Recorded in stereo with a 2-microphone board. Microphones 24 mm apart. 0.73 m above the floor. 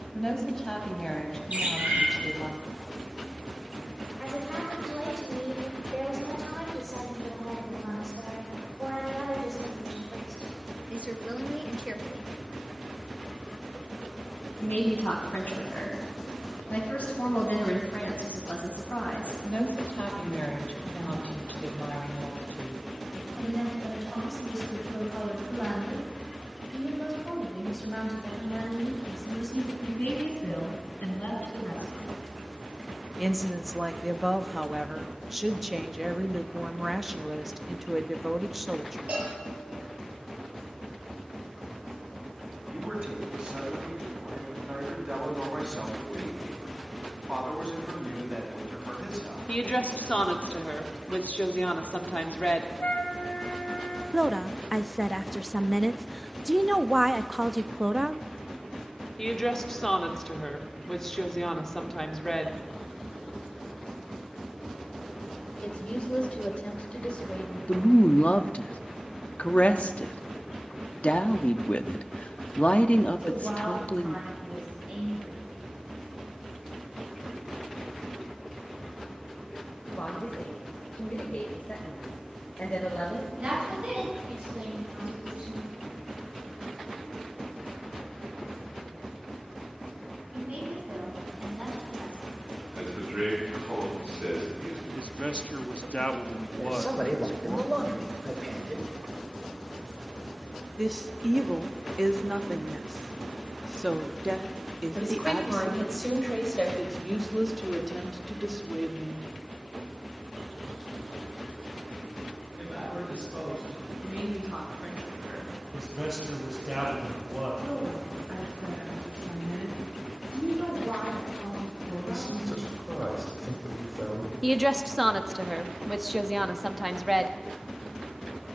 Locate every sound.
0.1 s a woman speaking: 10° left (ahead or behind), 4 m
1.5 s a bird: 75° right (ahead or behind), 3 m
4.2 s a woman speaking: 40° right (ahead or behind), 3.5 m
10.9 s a woman speaking: 40° right (ahead or behind), 1.3 m
14.6 s a woman speaking: 75° left (ahead or behind), 4.5 m
19.4 s a woman speaking: 65° left (ahead or behind), 3.5 m
23.4 s a woman speaking: centre (ahead or behind), 4 m
29.8 s a woman speaking: 80° left, 6.5 m
33.2 s a woman speaking: 10° right (ahead or behind), 0.9 m
39.1 s a bell: 80° right, 9 m
42.7 s a man speaking: 35° right (ahead or behind), 4.5 m
49.5 s a woman speaking: 60° left (ahead or behind), 1.6 m
52.8 s a flute: 80° left, 2 m
54.1 s a woman speaking: 15° right (ahead or behind), 0.6 m
59.2 s a woman speaking: 20° left (ahead or behind), 1.7 m
65.6 s a woman speaking: 45° left (ahead or behind), 2.5 m
67.7 s a woman speaking: 60° left (ahead or behind), 0.9 m
73.2 s a woman speaking: 70° right (ahead or behind), 4 m
80.0 s a woman speaking: 80° left, 3 m
83.4 s a woman speaking: 80° right, 9.5 m
90.3 s a woman speaking: 70° right (ahead or behind), 6 m
92.7 s a man speaking: 65° right (ahead or behind), 9 m
95.0 s a man speaking: 45° left (ahead or behind), 1.1 m
96.6 s a man speaking: 10° right (ahead or behind), 2.5 m
100.8 s a woman speaking: 25° right (ahead or behind), 1.0 m
105.0 s a woman speaking: centre (ahead or behind), 3.5 m
106.8 s a woman speaking: 10° left (ahead or behind), 1.6 m
112.6 s a man speaking: 60° right (ahead or behind), 9.5 m
114.0 s a woman speaking: 85° right, 7.5 m
115.7 s a man speaking: 45° right (ahead or behind), 3.5 m
117.6 s a woman speaking: 55° right (ahead or behind), 7.5 m
122.1 s a man speaking: 10° right (ahead or behind), 3 m
124.4 s a woman speaking: centre (ahead or behind), 0.9 m